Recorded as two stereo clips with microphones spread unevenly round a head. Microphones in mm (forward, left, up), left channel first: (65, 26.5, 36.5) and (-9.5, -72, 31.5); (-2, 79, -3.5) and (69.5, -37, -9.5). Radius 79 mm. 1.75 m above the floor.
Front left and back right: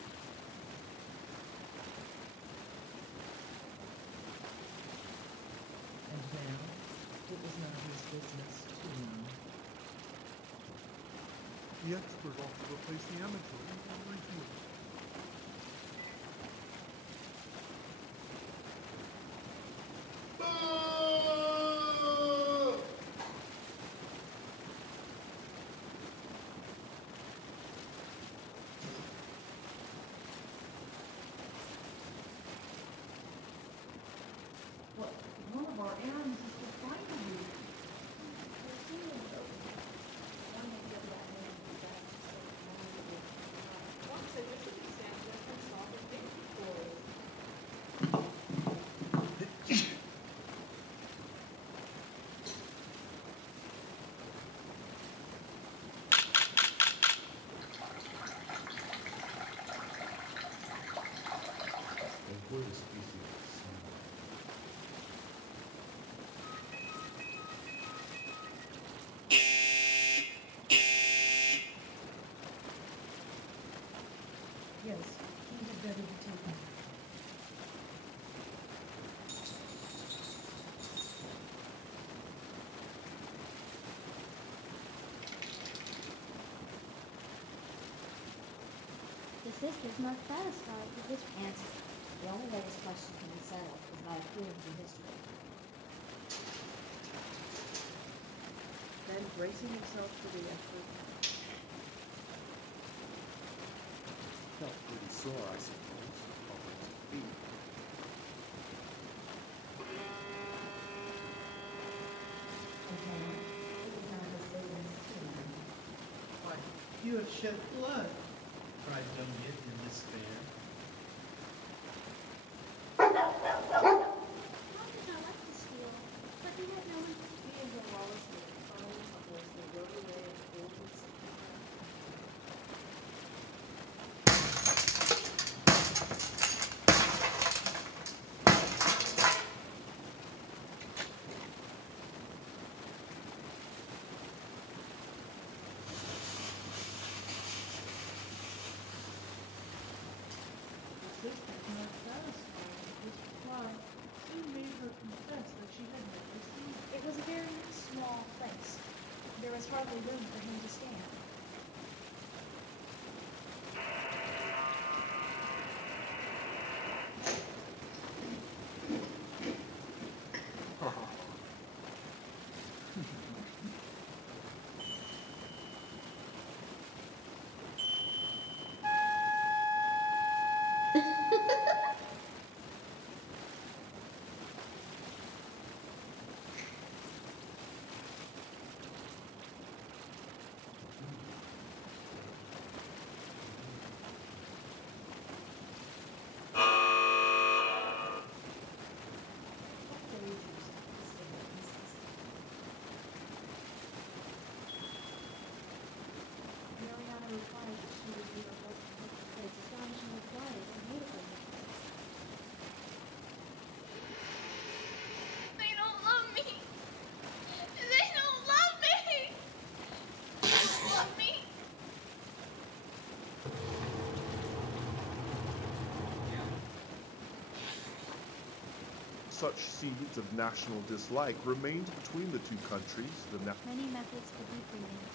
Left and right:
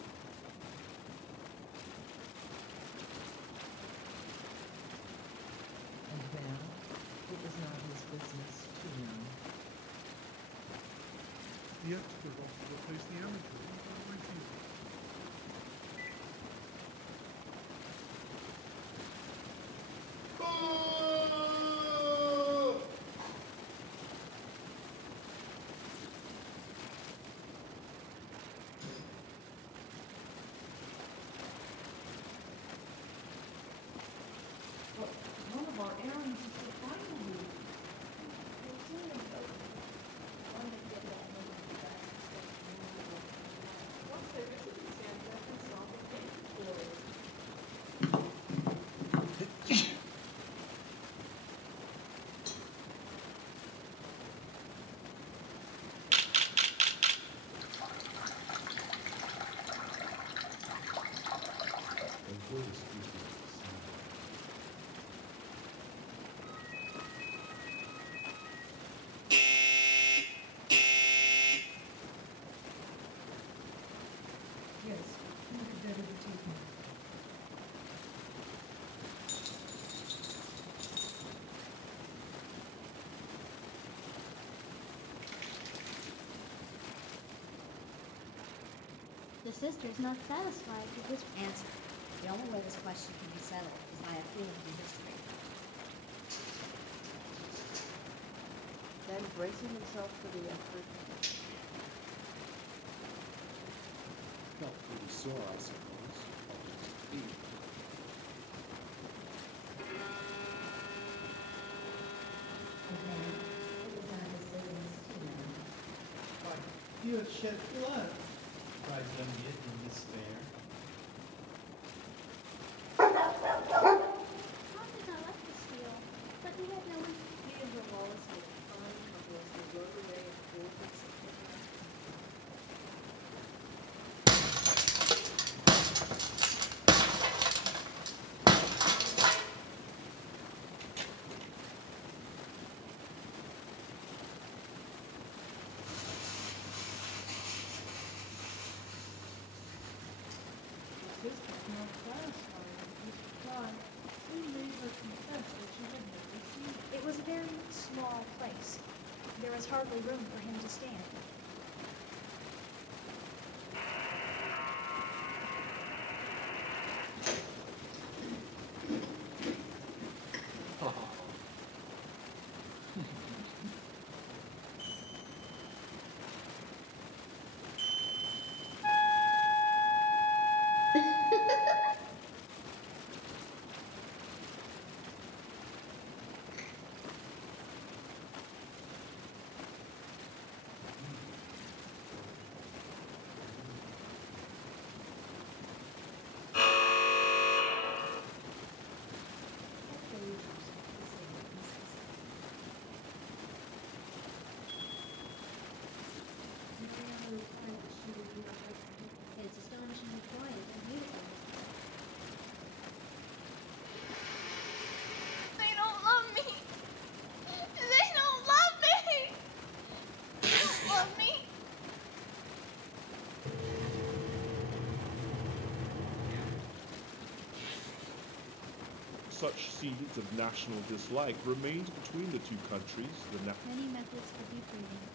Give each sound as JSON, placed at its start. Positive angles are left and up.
{"t": 6.1, "sound": "a woman speaking", "azimuth_deg": -170, "distance_m": 0.8}
{"t": 11.8, "sound": "a man speaking", "azimuth_deg": -60, "distance_m": 0.6}
{"t": 16.0, "sound": "a microwave", "azimuth_deg": -125, "distance_m": 0.6}
{"t": 20.4, "sound": "a scream", "azimuth_deg": -130, "distance_m": 6.5}
{"t": 23.2, "sound": "cutlery clinking", "azimuth_deg": -120, "distance_m": 5.0}
{"t": 28.8, "sound": "a gunshot", "azimuth_deg": -170, "distance_m": 6.0}
{"t": 35.0, "sound": "a woman speaking", "azimuth_deg": -155, "distance_m": 3.5}
{"t": 38.6, "sound": "a woman speaking", "azimuth_deg": -120, "distance_m": 4.0}
{"t": 44.1, "sound": "a woman speaking", "azimuth_deg": -145, "distance_m": 7.5}
{"t": 48.0, "sound": "tapping", "azimuth_deg": 125, "distance_m": 1.0}
{"t": 49.4, "sound": "a sneeze", "azimuth_deg": 75, "distance_m": 0.8}
{"t": 52.5, "sound": "a cowbell", "azimuth_deg": 145, "distance_m": 1.1}
{"t": 56.1, "sound": "a camera shutter", "azimuth_deg": -20, "distance_m": 0.8}
{"t": 57.6, "sound": "a running tap", "azimuth_deg": 145, "distance_m": 0.9}
{"t": 62.3, "sound": "a man speaking", "azimuth_deg": -125, "distance_m": 2.0}
{"t": 66.4, "sound": "a ringtone", "azimuth_deg": -150, "distance_m": 3.0}
{"t": 69.3, "sound": "an alarm", "azimuth_deg": -105, "distance_m": 0.8}
{"t": 74.8, "sound": "a woman speaking", "azimuth_deg": -55, "distance_m": 2.0}
{"t": 79.3, "sound": "keys jangling", "azimuth_deg": 160, "distance_m": 1.4}
{"t": 85.2, "sound": "a rattle", "azimuth_deg": -70, "distance_m": 1.5}
{"t": 89.4, "sound": "a woman speaking", "azimuth_deg": 170, "distance_m": 0.7}
{"t": 91.3, "sound": "a woman speaking", "azimuth_deg": 120, "distance_m": 1.7}
{"t": 96.3, "sound": "a cupboard door", "azimuth_deg": -120, "distance_m": 5.5}
{"t": 99.1, "sound": "a woman speaking", "azimuth_deg": -150, "distance_m": 0.9}
{"t": 101.2, "sound": "frying", "azimuth_deg": -90, "distance_m": 4.0}
{"t": 104.6, "sound": "a man speaking", "azimuth_deg": -15, "distance_m": 1.0}
{"t": 109.8, "sound": "a violin", "azimuth_deg": 145, "distance_m": 1.9}
{"t": 112.8, "sound": "a woman speaking", "azimuth_deg": -150, "distance_m": 9.5}
{"t": 116.4, "sound": "a man speaking", "azimuth_deg": -120, "distance_m": 3.0}
{"t": 123.0, "sound": "a dog barking", "azimuth_deg": -35, "distance_m": 1.5}
{"t": 124.7, "sound": "a woman speaking", "azimuth_deg": -155, "distance_m": 1.4}
{"t": 127.5, "sound": "a woman speaking", "azimuth_deg": 160, "distance_m": 4.0}
{"t": 134.3, "sound": "breaking glass", "azimuth_deg": -80, "distance_m": 0.9}
{"t": 140.8, "sound": "tape being pulled", "azimuth_deg": -65, "distance_m": 1.9}
{"t": 145.5, "sound": "crumpling", "azimuth_deg": 175, "distance_m": 6.0}
{"t": 151.0, "sound": "a woman speaking", "azimuth_deg": -165, "distance_m": 3.0}
{"t": 156.9, "sound": "a woman speaking", "azimuth_deg": 100, "distance_m": 1.3}
{"t": 163.7, "sound": "a buzzer", "azimuth_deg": 180, "distance_m": 3.0}
{"t": 167.2, "sound": "chewing", "azimuth_deg": 155, "distance_m": 3.5}
{"t": 170.8, "sound": "laughter", "azimuth_deg": -5, "distance_m": 0.6}
{"t": 174.8, "sound": "a chime", "azimuth_deg": 175, "distance_m": 2.5}
{"t": 178.8, "sound": "a flute", "azimuth_deg": 175, "distance_m": 0.6}
{"t": 180.9, "sound": "a giggle", "azimuth_deg": -95, "distance_m": 1.2}
{"t": 186.5, "sound": "a finger snap", "azimuth_deg": -175, "distance_m": 7.5}
{"t": 190.9, "sound": "a man speaking", "azimuth_deg": -120, "distance_m": 4.5}
{"t": 196.5, "sound": "a car horn", "azimuth_deg": 125, "distance_m": 2.0}
{"t": 199.9, "sound": "a woman speaking", "azimuth_deg": -155, "distance_m": 6.0}
{"t": 204.7, "sound": "a chime", "azimuth_deg": -170, "distance_m": 7.0}
{"t": 206.8, "sound": "a woman speaking", "azimuth_deg": -70, "distance_m": 3.5}
{"t": 209.4, "sound": "a woman speaking", "azimuth_deg": 145, "distance_m": 1.2}
{"t": 213.8, "sound": "a blender", "azimuth_deg": 100, "distance_m": 2.0}
{"t": 215.6, "sound": "crying", "azimuth_deg": 55, "distance_m": 0.6}
{"t": 220.4, "sound": "a zipper", "azimuth_deg": -65, "distance_m": 1.1}
{"t": 223.4, "sound": "a splash", "azimuth_deg": -75, "distance_m": 3.0}
{"t": 227.5, "sound": "a zipper", "azimuth_deg": -80, "distance_m": 4.0}
{"t": 229.3, "sound": "a man speaking", "azimuth_deg": -10, "distance_m": 0.6}
{"t": 233.6, "sound": "a woman speaking", "azimuth_deg": -30, "distance_m": 0.5}